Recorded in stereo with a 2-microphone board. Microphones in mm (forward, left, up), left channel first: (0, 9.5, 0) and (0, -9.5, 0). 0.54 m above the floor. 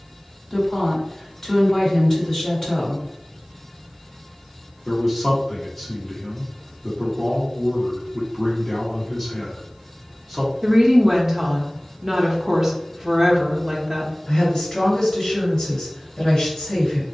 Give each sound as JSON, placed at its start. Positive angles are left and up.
{"t": 0.5, "sound": "a woman speaking", "side_deg": 35, "distance_m": 1.5}
{"t": 4.8, "sound": "a man speaking", "side_deg": 20, "distance_m": 1.3}
{"t": 10.6, "sound": "a woman speaking", "side_deg": -15, "distance_m": 0.6}
{"t": 14.3, "sound": "a woman speaking", "side_deg": 30, "distance_m": 1.6}